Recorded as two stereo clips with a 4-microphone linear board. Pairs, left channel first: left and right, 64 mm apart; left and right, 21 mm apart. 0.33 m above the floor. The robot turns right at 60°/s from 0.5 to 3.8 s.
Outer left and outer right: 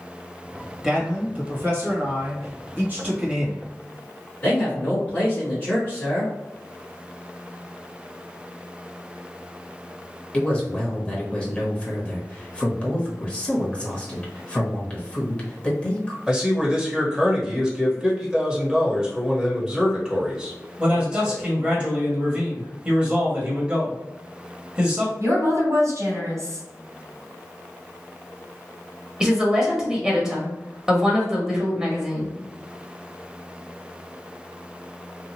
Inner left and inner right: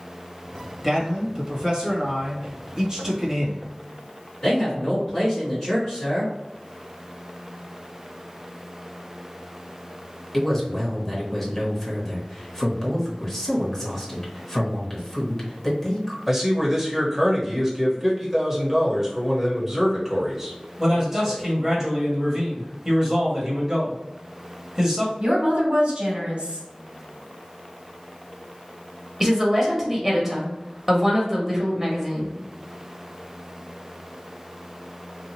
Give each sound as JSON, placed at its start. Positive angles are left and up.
{"t": 0.8, "sound": "a man speaking", "azimuth_deg": -170, "distance_m": 1.4}
{"t": 4.4, "sound": "a man speaking", "side_deg": 25, "distance_m": 1.8}
{"t": 10.3, "sound": "a man speaking", "side_deg": 20, "distance_m": 0.9}
{"t": 16.3, "sound": "a man speaking", "side_deg": -10, "distance_m": 1.1}
{"t": 20.8, "sound": "a man speaking", "side_deg": -15, "distance_m": 1.5}
{"t": 25.2, "sound": "a woman speaking", "side_deg": -45, "distance_m": 1.8}
{"t": 29.2, "sound": "a woman speaking", "side_deg": -10, "distance_m": 1.1}